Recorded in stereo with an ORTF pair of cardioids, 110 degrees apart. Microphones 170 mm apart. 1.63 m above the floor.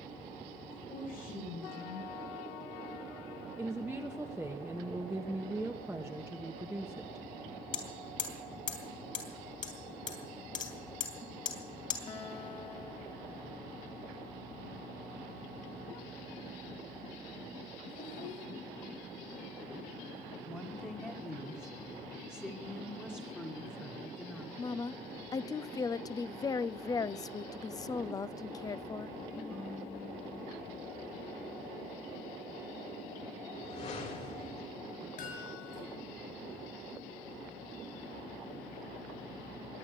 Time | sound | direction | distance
0.7 | a woman speaking | 55° left | 9 m
3.6 | a woman speaking | 10° right | 1.1 m
7.7 | hammering | 50° left | 4 m
12.1 | a guitar | 35° left | 2.5 m
17.9 | a child speaking | 60° left | 5.5 m
20.4 | a woman speaking | 10° left | 1.7 m
24.6 | a woman speaking | 20° left | 0.6 m
29.3 | a ringtone | 10° left | 1.6 m
33.5 | a whoosh | 45° left | 4 m
35.2 | a chime | 55° left | 9 m